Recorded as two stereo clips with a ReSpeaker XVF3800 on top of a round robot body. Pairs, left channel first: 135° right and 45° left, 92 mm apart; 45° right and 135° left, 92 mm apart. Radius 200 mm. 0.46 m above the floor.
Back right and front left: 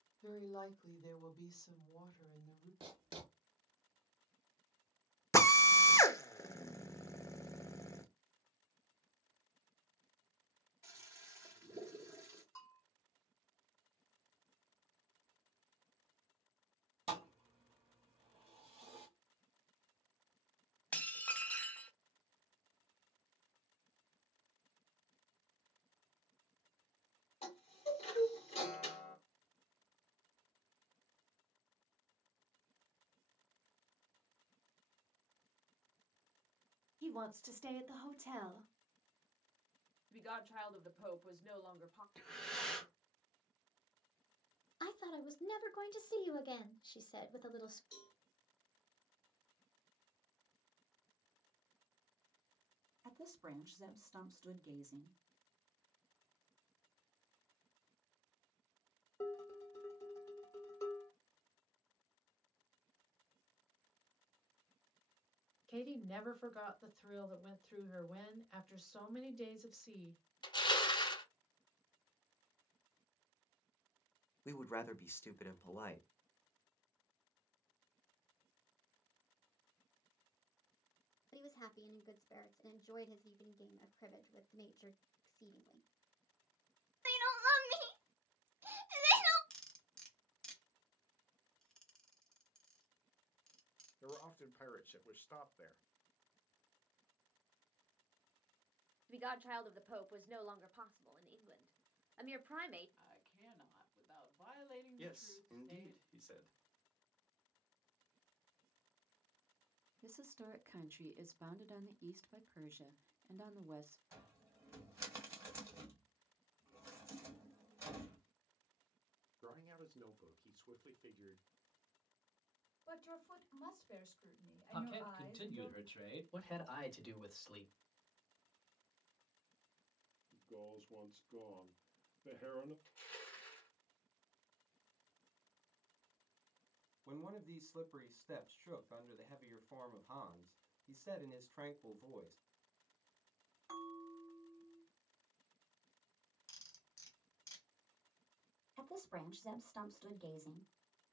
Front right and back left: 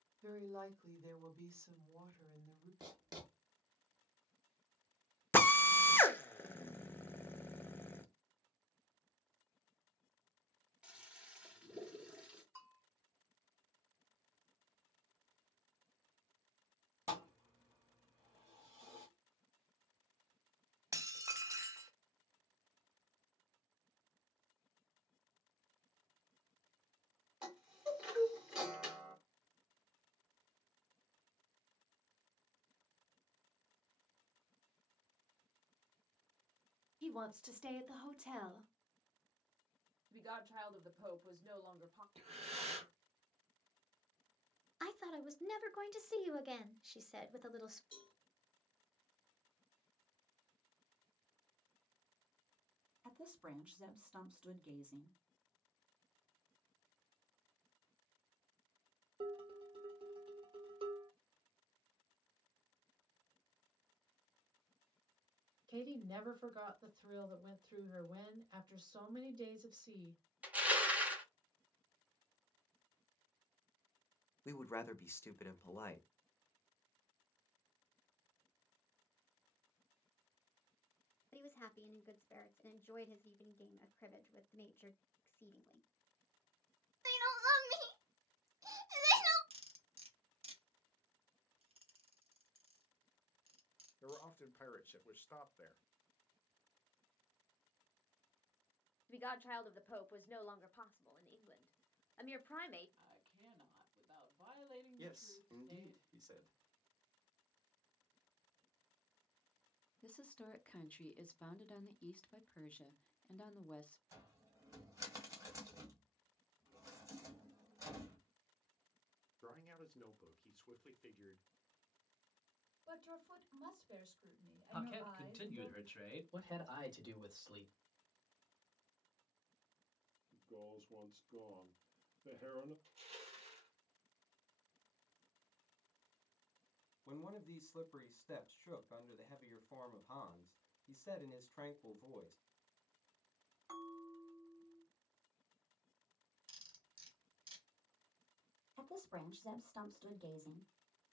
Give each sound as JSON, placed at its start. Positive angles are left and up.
{"t": 0.2, "sound": "a woman speaking", "azimuth_deg": -170, "distance_m": 1.4}
{"t": 2.8, "sound": "writing", "azimuth_deg": 85, "distance_m": 0.5}
{"t": 5.3, "sound": "a drill", "azimuth_deg": -100, "distance_m": 0.7}
{"t": 10.8, "sound": "a toilet flushing", "azimuth_deg": 65, "distance_m": 1.1}
{"t": 12.6, "sound": "a bell", "azimuth_deg": -175, "distance_m": 1.5}
{"t": 17.1, "sound": "a thud", "azimuth_deg": 70, "distance_m": 0.8}
{"t": 20.9, "sound": "dishes clattering", "azimuth_deg": 160, "distance_m": 0.6}
{"t": 27.4, "sound": "a chime", "azimuth_deg": -140, "distance_m": 0.8}
{"t": 37.0, "sound": "a woman speaking", "azimuth_deg": 70, "distance_m": 1.0}
{"t": 40.1, "sound": "a woman speaking", "azimuth_deg": 130, "distance_m": 1.0}
{"t": 42.1, "sound": "breathing", "azimuth_deg": 140, "distance_m": 0.7}
{"t": 44.8, "sound": "a woman speaking", "azimuth_deg": -140, "distance_m": 0.9}
{"t": 47.9, "sound": "a cowbell", "azimuth_deg": 170, "distance_m": 1.3}
{"t": 53.0, "sound": "a woman speaking", "azimuth_deg": 60, "distance_m": 1.5}
{"t": 59.2, "sound": "dishes clattering", "azimuth_deg": 165, "distance_m": 1.2}
{"t": 65.7, "sound": "a woman speaking", "azimuth_deg": 130, "distance_m": 1.6}
{"t": 70.4, "sound": "crushing", "azimuth_deg": -155, "distance_m": 0.9}
{"t": 74.5, "sound": "a man speaking", "azimuth_deg": -90, "distance_m": 0.7}
{"t": 81.3, "sound": "a woman speaking", "azimuth_deg": -105, "distance_m": 0.9}
{"t": 87.0, "sound": "crying", "azimuth_deg": 100, "distance_m": 0.8}
{"t": 89.5, "sound": "cutlery clinking", "azimuth_deg": 140, "distance_m": 0.9}
{"t": 94.0, "sound": "a man speaking", "azimuth_deg": -90, "distance_m": 0.7}
{"t": 99.1, "sound": "a woman speaking", "azimuth_deg": -5, "distance_m": 0.8}
{"t": 103.0, "sound": "a woman speaking", "azimuth_deg": 130, "distance_m": 1.4}
{"t": 105.0, "sound": "a man speaking", "azimuth_deg": 125, "distance_m": 1.5}
{"t": 110.0, "sound": "a woman speaking", "azimuth_deg": 15, "distance_m": 0.7}
{"t": 114.1, "sound": "a cupboard door", "azimuth_deg": 95, "distance_m": 1.6}
{"t": 119.4, "sound": "a man speaking", "azimuth_deg": 40, "distance_m": 0.8}
{"t": 122.9, "sound": "a woman speaking", "azimuth_deg": 160, "distance_m": 1.5}
{"t": 124.7, "sound": "a man speaking", "azimuth_deg": -125, "distance_m": 1.4}
{"t": 126.3, "sound": "a man speaking", "azimuth_deg": 135, "distance_m": 1.6}
{"t": 130.3, "sound": "a man speaking", "azimuth_deg": 125, "distance_m": 1.0}
{"t": 132.8, "sound": "crushing", "azimuth_deg": 150, "distance_m": 0.8}
{"t": 137.1, "sound": "a man speaking", "azimuth_deg": 0, "distance_m": 1.4}
{"t": 143.7, "sound": "a bell", "azimuth_deg": 90, "distance_m": 1.7}
{"t": 146.5, "sound": "cutlery clinking", "azimuth_deg": 165, "distance_m": 1.6}
{"t": 148.8, "sound": "a woman speaking", "azimuth_deg": 145, "distance_m": 1.6}